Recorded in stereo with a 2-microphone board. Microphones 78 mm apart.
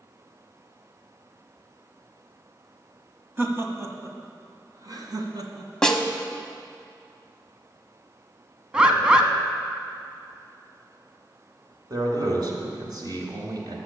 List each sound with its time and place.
3.4 s laughter: 30° right (ahead or behind), 1.3 m; by 5.7 s 55° right (ahead or behind), 2.5 m
5.8 s a snare drum: 10° left (ahead or behind), 0.9 m
8.7 s a bird: 10° right (ahead or behind), 0.9 m
11.9 s a man speaking: 55° right (ahead or behind), 2.5 m